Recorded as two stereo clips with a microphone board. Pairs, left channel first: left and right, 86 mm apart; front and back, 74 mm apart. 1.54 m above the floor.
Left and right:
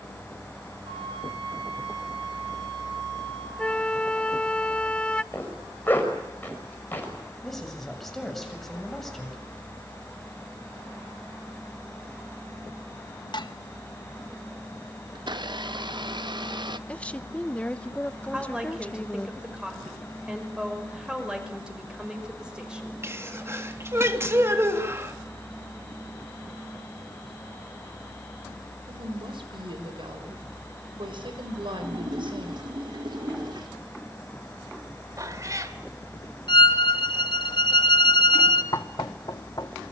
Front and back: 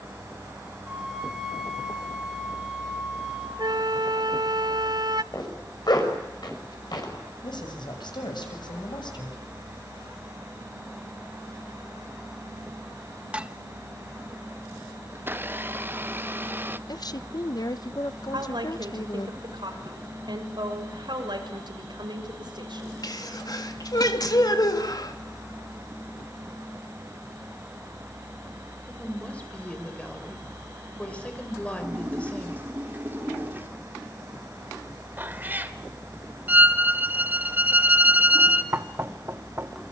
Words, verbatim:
Missus is upstairs fixing the mustard. If she'd been there, he would have gone how to like him to think of the coffee, and oh, how like him to be coming to the station. Drink it! He must be in the gallery, for a second blind did the same.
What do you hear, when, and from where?
0.8 s a flute: 100° right, 9 m
3.6 s a flute: 165° left, 0.7 m
5.3 s a zipper: 25° left, 6 m
7.4 s a woman speaking: 5° left, 7.5 m
13.3 s dishes clattering: 110° left, 1.3 m
15.2 s a blender: 115° right, 0.8 m
16.9 s a woman speaking: 15° left, 1.0 m
18.3 s a woman speaking: 170° right, 6 m
23.0 s a sneeze: 30° right, 3 m
28.9 s a woman speaking: 75° right, 6 m
31.8 s a splash: 115° right, 3.5 m
35.2 s a cat meowing: 125° right, 1.7 m
36.5 s a violin: 115° left, 1.4 m
38.7 s knocking: 125° left, 1.3 m